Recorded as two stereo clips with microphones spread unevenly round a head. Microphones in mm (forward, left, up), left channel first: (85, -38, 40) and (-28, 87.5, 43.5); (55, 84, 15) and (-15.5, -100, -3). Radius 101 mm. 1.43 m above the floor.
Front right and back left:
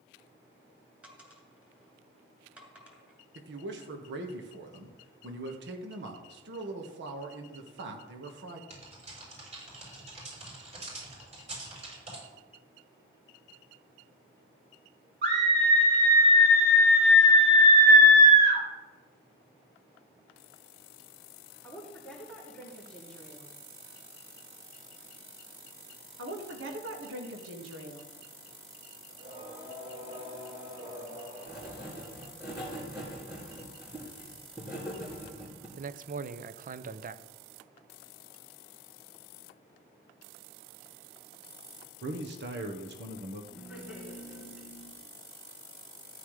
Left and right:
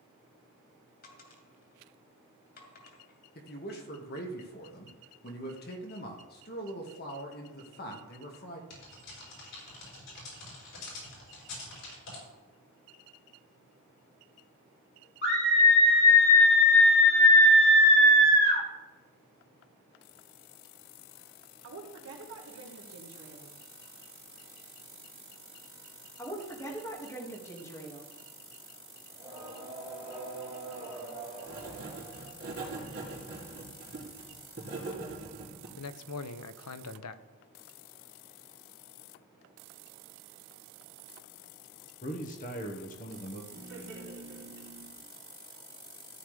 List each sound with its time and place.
1.0 s a dropped coin: 50° left, 2 m
3.4 s a man speaking: 115° left, 1.6 m
8.7 s typing on a keyboard: 80° left, 5.5 m
15.2 s a scream: 110° left, 3 m
21.6 s a woman speaking: 135° right, 2.5 m
26.2 s a woman speaking: 145° left, 1.9 m
29.1 s singing: 175° right, 5.5 m
31.5 s writing: 155° right, 4 m
35.8 s a man speaking: 90° left, 0.6 m
42.0 s a man speaking: 125° left, 1.2 m
43.5 s laughter: 145° right, 3.5 m